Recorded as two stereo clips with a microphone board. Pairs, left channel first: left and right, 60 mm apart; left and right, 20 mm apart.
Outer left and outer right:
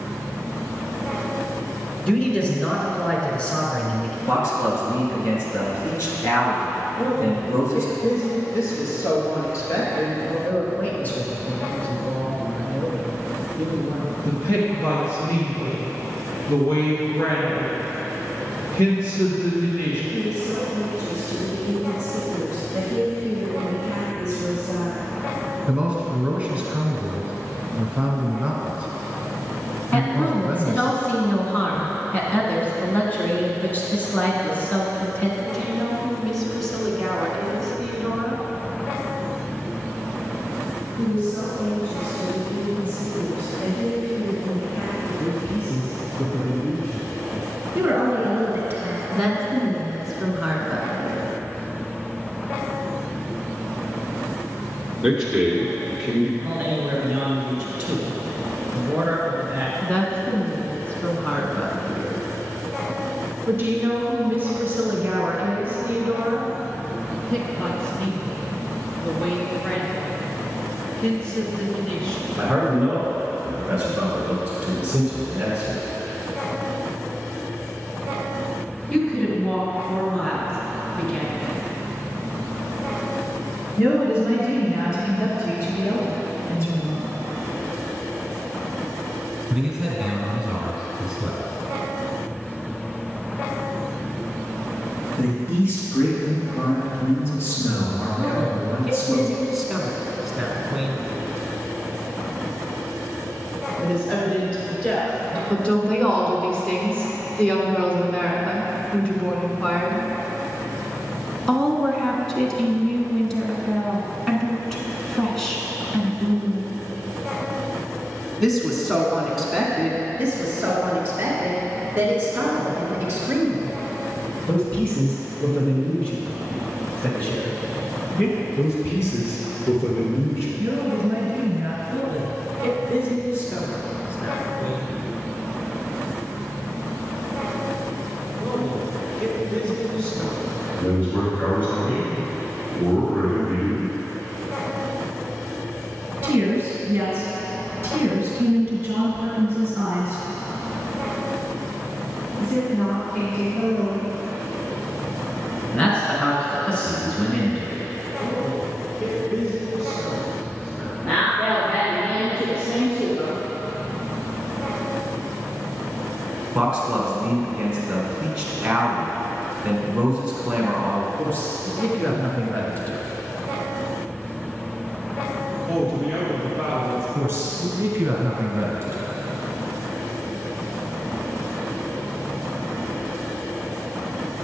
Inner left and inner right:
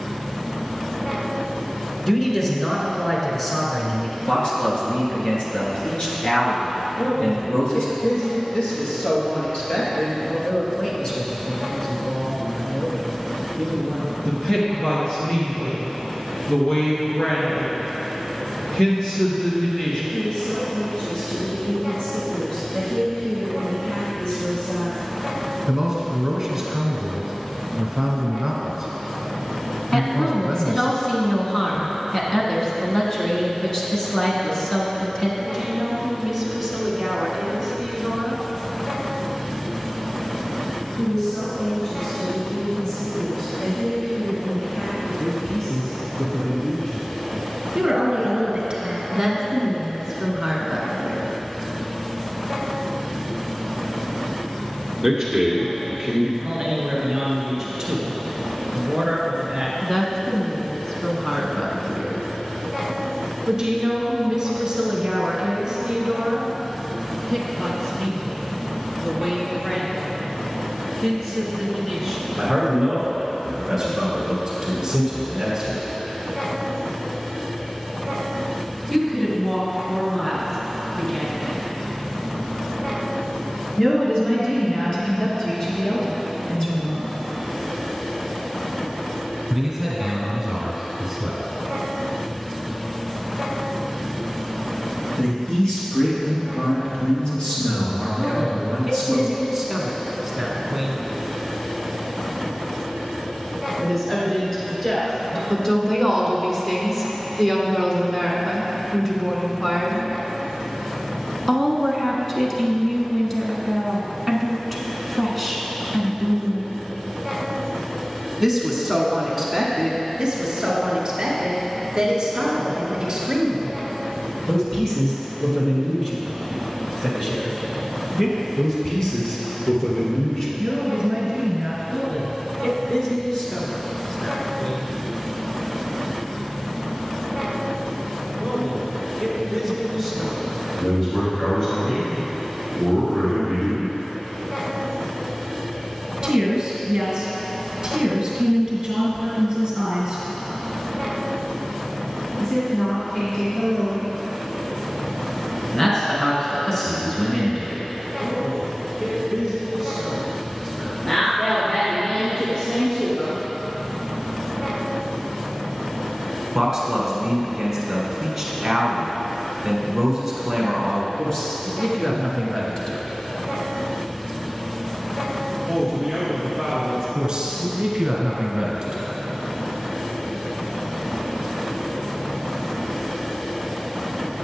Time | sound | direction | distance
2.1 | a man speaking | 15° left (ahead or behind) | 1.4 m
4.3 | a man speaking | 55° left (ahead or behind) | 1.8 m
7.0 | a man speaking | 60° left (ahead or behind) | 2.5 m
8.5 | a woman speaking | 60° left (ahead or behind) | 2 m
10.2 | a man speaking | 30° left (ahead or behind) | 1.5 m
14.2 | a man speaking | 50° left (ahead or behind) | 2 m
20.1 | a woman speaking | 55° left (ahead or behind) | 1.9 m
25.7 | a man speaking | 20° right (ahead or behind) | 1.1 m
29.9 | a woman speaking | 30° left (ahead or behind) | 1.2 m
35.4 | a woman speaking | 5° left (ahead or behind) | 1.6 m
41.0 | a woman speaking | 30° left (ahead or behind) | 2.0 m
45.2 | a man speaking | 35° left (ahead or behind) | 1.4 m
47.8 | a woman speaking | 35° right (ahead or behind) | 2 m
49.1 | a woman speaking | 5° right (ahead or behind) | 1.5 m
55.0 | a man speaking | 10° right (ahead or behind) | 2 m
56.4 | a man speaking | 20° right (ahead or behind) | 1.7 m
59.8 | a woman speaking | 20° left (ahead or behind) | 1.1 m
63.5 | a woman speaking | 35° right (ahead or behind) | 1.3 m
67.1 | a man speaking | 20° left (ahead or behind) | 1.4 m
72.4 | a man speaking | 20° right (ahead or behind) | 1.7 m
78.9 | a woman speaking | 25° left (ahead or behind) | 2.5 m
83.8 | a woman speaking | 50° left (ahead or behind) | 2.5 m
89.5 | a man speaking | 10° right (ahead or behind) | 1.3 m
95.2 | a man speaking | 50° left (ahead or behind) | 2.5 m
98.2 | a man speaking | 5° right (ahead or behind) | 1.1 m
103.8 | a woman speaking | 30° left (ahead or behind) | 1.8 m
105.5 | a woman speaking | 15° left (ahead or behind) | 1.3 m
111.5 | a woman speaking | 10° left (ahead or behind) | 1.1 m
118.4 | a woman speaking | centre (ahead or behind) | 1.2 m
120.2 | a woman speaking | 30° right (ahead or behind) | 1.8 m
124.5 | a man speaking | 25° left (ahead or behind) | 2 m
128.6 | a man speaking | 45° left (ahead or behind) | 2.5 m
130.6 | a woman speaking | 40° right (ahead or behind) | 2 m
131.9 | a man speaking | 40° left (ahead or behind) | 1.6 m
138.4 | a man speaking | 15° left (ahead or behind) | 1.6 m
140.8 | a man speaking | 35° left (ahead or behind) | 1.9 m
146.2 | a woman speaking | 35° right (ahead or behind) | 2.5 m
152.4 | a woman speaking | 45° left (ahead or behind) | 2 m
155.7 | a man speaking | 20° left (ahead or behind) | 2.0 m
158.2 | a man speaking | 15° left (ahead or behind) | 2 m
161.0 | a woman speaking | 45° left (ahead or behind) | 2 m
166.6 | a man speaking | 15° right (ahead or behind) | 1.5 m
171.2 | a man speaking | 30° left (ahead or behind) | 1.4 m
175.7 | a man speaking | 25° left (ahead or behind) | 2 m
177.2 | a man speaking | 40° right (ahead or behind) | 1.4 m